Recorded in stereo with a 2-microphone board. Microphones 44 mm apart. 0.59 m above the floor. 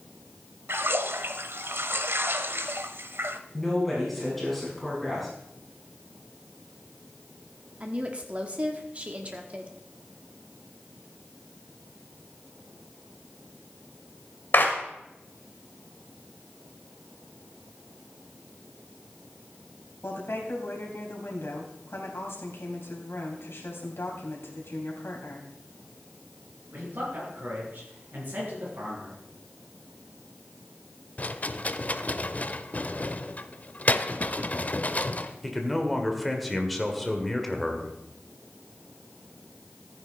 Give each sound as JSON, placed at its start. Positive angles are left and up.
{"t": 0.7, "sound": "a splash", "side_deg": -65, "distance_m": 0.7}
{"t": 3.5, "sound": "a woman speaking", "side_deg": 5, "distance_m": 5.5}
{"t": 7.8, "sound": "a woman speaking", "side_deg": -30, "distance_m": 1.1}
{"t": 14.5, "sound": "a clap", "side_deg": 55, "distance_m": 2.5}
{"t": 20.0, "sound": "a woman speaking", "side_deg": 80, "distance_m": 3.5}
{"t": 26.7, "sound": "a man speaking", "side_deg": -45, "distance_m": 7.0}
{"t": 31.2, "sound": "a rattle", "side_deg": 40, "distance_m": 0.6}
{"t": 35.4, "sound": "a man speaking", "side_deg": 5, "distance_m": 1.9}